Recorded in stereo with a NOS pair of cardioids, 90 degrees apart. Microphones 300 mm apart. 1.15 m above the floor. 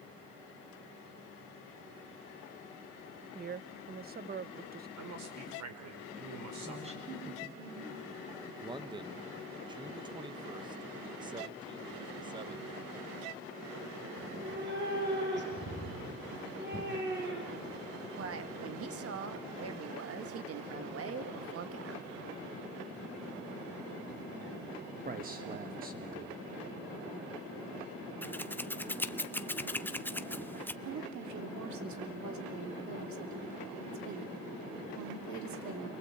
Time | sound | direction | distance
3.4 | a woman speaking | 30° right | 0.9 m
5.0 | a man speaking | 65° right | 5.5 m
6.6 | a woman speaking | 20° right | 9.5 m
8.6 | a man speaking | 15° right | 1.1 m
14.2 | a cat meowing | 35° right | 6.5 m
18.2 | a woman speaking | 50° right | 1.8 m
25.1 | a man speaking | 30° right | 1.3 m
28.2 | scissors | 5° left | 0.8 m
30.9 | a woman speaking | 70° right | 3 m